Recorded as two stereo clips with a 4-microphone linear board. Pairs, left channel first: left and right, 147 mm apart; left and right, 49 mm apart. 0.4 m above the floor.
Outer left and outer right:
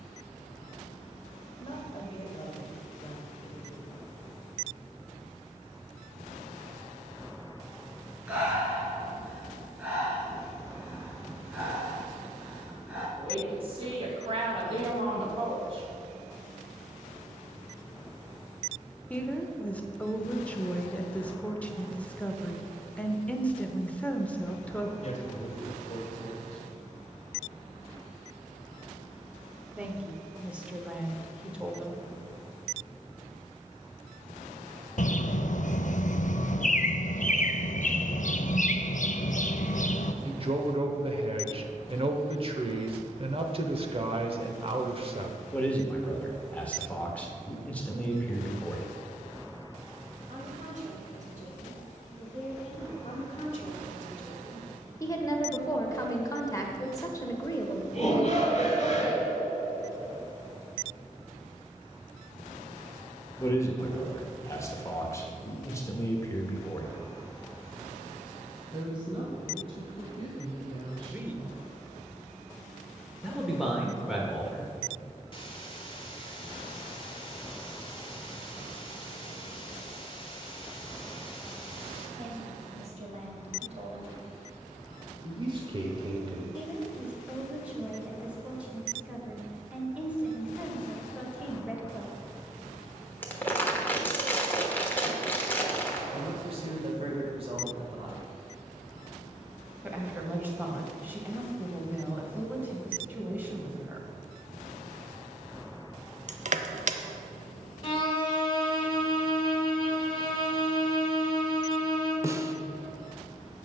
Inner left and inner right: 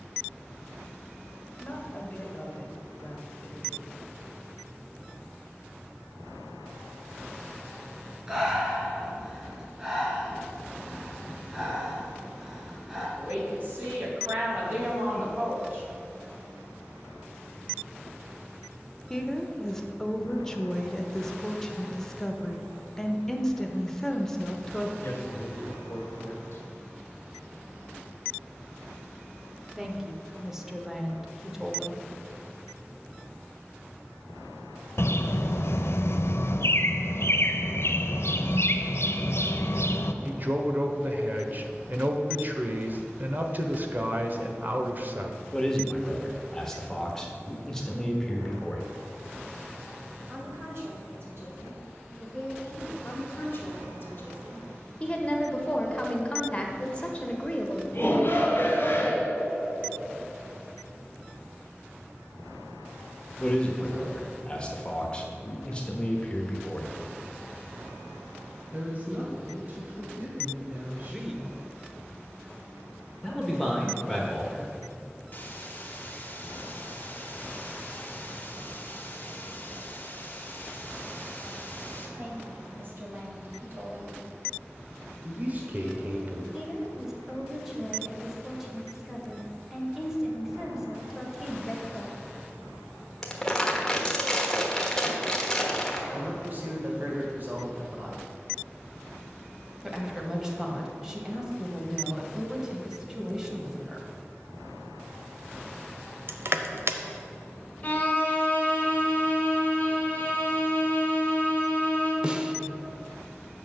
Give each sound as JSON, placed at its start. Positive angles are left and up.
{"t": 1.6, "sound": "a woman speaking", "side_deg": 40, "distance_m": 1.4}
{"t": 8.3, "sound": "breathing", "side_deg": -15, "distance_m": 3.0}
{"t": 13.2, "sound": "a woman speaking", "side_deg": -40, "distance_m": 2.5}
{"t": 19.1, "sound": "a woman speaking", "side_deg": 10, "distance_m": 0.8}
{"t": 25.0, "sound": "a man speaking", "side_deg": 45, "distance_m": 1.9}
{"t": 29.8, "sound": "a woman speaking", "side_deg": -10, "distance_m": 0.9}
{"t": 35.0, "sound": "a bird", "side_deg": 65, "distance_m": 0.5}
{"t": 40.2, "sound": "a man speaking", "side_deg": -40, "distance_m": 1.0}
{"t": 45.5, "sound": "a man speaking", "side_deg": 10, "distance_m": 1.3}
{"t": 50.3, "sound": "a woman speaking", "side_deg": -60, "distance_m": 3.0}
{"t": 53.0, "sound": "a woman speaking", "side_deg": 35, "distance_m": 1.7}
{"t": 55.0, "sound": "a woman speaking", "side_deg": 25, "distance_m": 1.4}
{"t": 57.9, "sound": "a shout", "side_deg": 50, "distance_m": 2.5}
{"t": 63.4, "sound": "a man speaking", "side_deg": 20, "distance_m": 1.3}
{"t": 68.7, "sound": "a woman speaking", "side_deg": -35, "distance_m": 1.9}
{"t": 71.0, "sound": "a man speaking", "side_deg": -15, "distance_m": 0.9}
{"t": 73.2, "sound": "a man speaking", "side_deg": -5, "distance_m": 1.2}
{"t": 75.3, "sound": "a hiss", "side_deg": 35, "distance_m": 1.4}
{"t": 82.2, "sound": "a woman speaking", "side_deg": -50, "distance_m": 2.0}
{"t": 85.2, "sound": "a man speaking", "side_deg": -35, "distance_m": 1.2}
{"t": 86.5, "sound": "a woman speaking", "side_deg": -10, "distance_m": 1.9}
{"t": 93.2, "sound": "crumpling", "side_deg": 15, "distance_m": 1.2}
{"t": 96.1, "sound": "a man speaking", "side_deg": -45, "distance_m": 2.0}
{"t": 99.8, "sound": "a woman speaking", "side_deg": -15, "distance_m": 1.7}
{"t": 106.3, "sound": "crushing", "side_deg": -60, "distance_m": 0.7}
{"t": 107.8, "sound": "a violin", "side_deg": 35, "distance_m": 1.5}
{"t": 112.2, "sound": "a snare drum", "side_deg": -20, "distance_m": 0.6}